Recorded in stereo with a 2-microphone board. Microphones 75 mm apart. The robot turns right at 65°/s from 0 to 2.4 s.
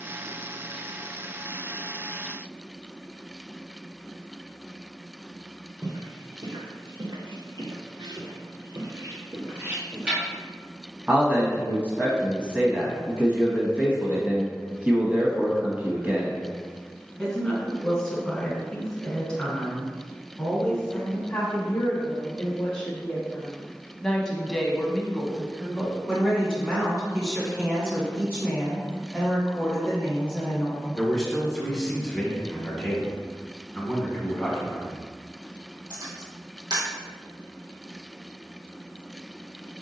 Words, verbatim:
How then can you expect him to say that? Because you have been faithful to him, he will therefore come to you again. His mother will survive peace at a time, always sending half a year ago in what should be a done. Night and day were mingled in her look. When ready to mount, he shook hands with each man and recorded the names in an arm. There were still three seats vacant at our table. I wondered who would occupy them.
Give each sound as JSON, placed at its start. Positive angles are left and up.
{"t": 5.8, "sound": "footsteps", "side_deg": -65, "distance_m": 1.6}
{"t": 11.1, "sound": "a man speaking", "side_deg": -20, "distance_m": 1.0}
{"t": 17.2, "sound": "a woman speaking", "side_deg": 10, "distance_m": 1.9}
{"t": 21.3, "sound": "a woman speaking", "side_deg": 15, "distance_m": 1.0}
{"t": 24.0, "sound": "a woman speaking", "side_deg": 10, "distance_m": 1.0}
{"t": 26.1, "sound": "a woman speaking", "side_deg": -15, "distance_m": 2.0}
{"t": 31.0, "sound": "a man speaking", "side_deg": 5, "distance_m": 1.4}
{"t": 35.9, "sound": "a camera shutter", "side_deg": -55, "distance_m": 1.9}